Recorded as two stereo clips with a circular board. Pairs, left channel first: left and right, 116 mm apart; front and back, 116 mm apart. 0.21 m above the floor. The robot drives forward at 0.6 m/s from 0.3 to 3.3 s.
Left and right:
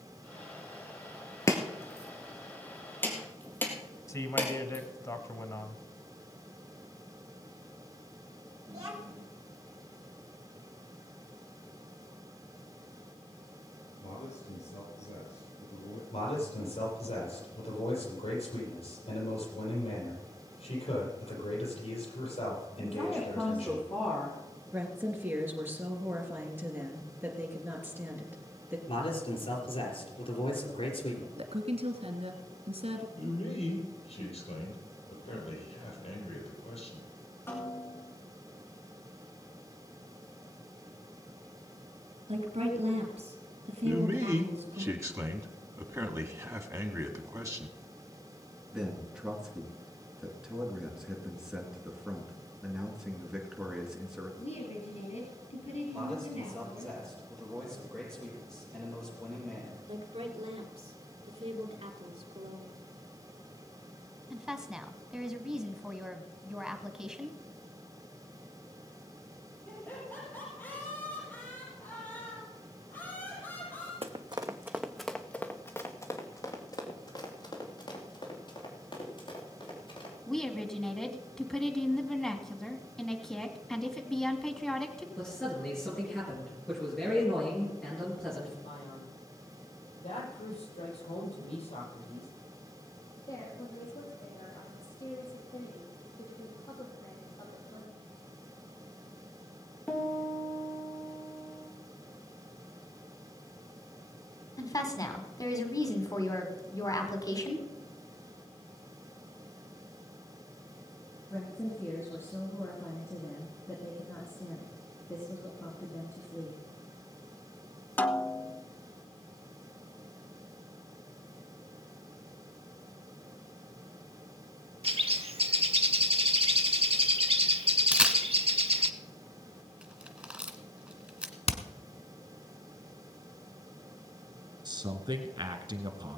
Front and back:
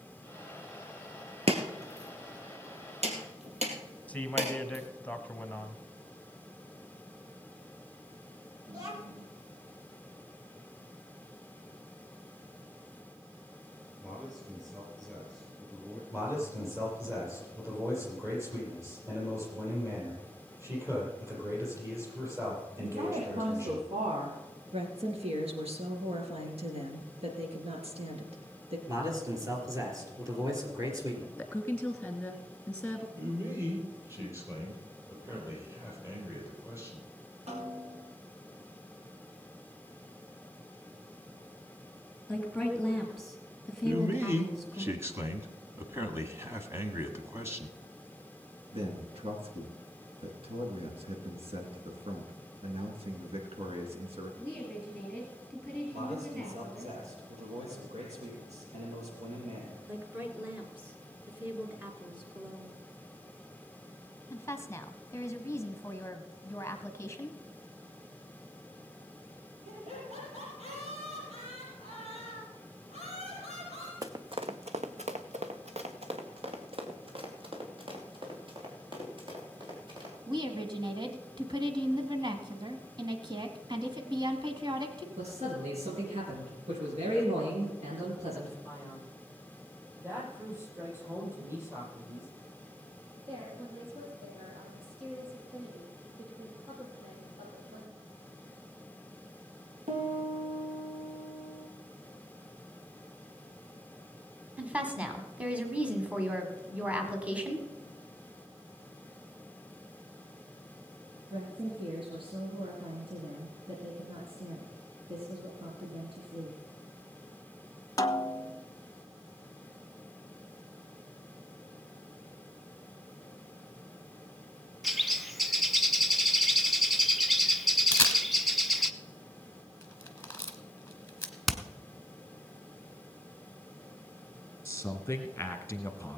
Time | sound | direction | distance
1.5 | chopping | 155° left | 1.8 m
4.1 | a man speaking | 65° left | 1.2 m
8.7 | a child speaking | 130° right | 1.7 m
14.0 | a man speaking | 90° left | 5.5 m
16.1 | a man speaking | 115° left | 7.5 m
22.8 | a woman speaking | 155° left | 6 m
24.7 | a woman speaking | 160° right | 3 m
28.9 | a man speaking | 120° left | 4 m
31.4 | a woman speaking | 80° right | 2.5 m
33.1 | a man speaking | 110° left | 6 m
37.5 | a snare drum | 160° left | 3.5 m
42.3 | a woman speaking | 85° right | 2.5 m
43.8 | a man speaking | 130° right | 1.2 m
48.7 | a man speaking | 170° right | 3 m
54.4 | a woman speaking | 95° left | 4.5 m
55.9 | a man speaking | 175° left | 6.5 m
59.9 | a woman speaking | 110° right | 2.5 m
64.3 | a woman speaking | 10° right | 1.2 m
69.7 | laughter | 165° left | 7 m
74.0 | running footsteps | 120° right | 1.0 m
80.3 | a woman speaking | 175° left | 1.6 m
85.2 | a man speaking | 175° left | 4.5 m
88.7 | a man speaking | 110° left | 6 m
93.3 | a woman speaking | 150° left | 7.5 m
99.9 | a piano | 170° left | 3.5 m
104.6 | a woman speaking | 110° left | 1.6 m
111.3 | a woman speaking | 155° left | 2.5 m
118.0 | a snare drum | 30° left | 0.5 m
124.8 | a bird | 90° right | 0.7 m
127.9 | a camera shutter | 25° right | 1.5 m
131.5 | hammering | 90° left | 0.8 m
134.7 | a man speaking | 60° right | 1.6 m